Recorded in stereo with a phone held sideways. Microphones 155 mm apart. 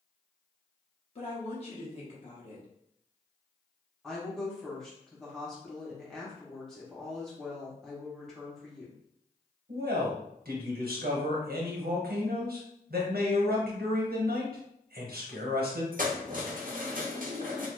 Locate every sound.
1.1 s a woman speaking: 40° left (ahead or behind), 0.7 m
4.0 s a woman speaking: centre (ahead or behind), 1.4 m
9.7 s a man speaking: 85° right, 1.1 m
15.9 s keys jangling: 60° right (ahead or behind), 1.0 m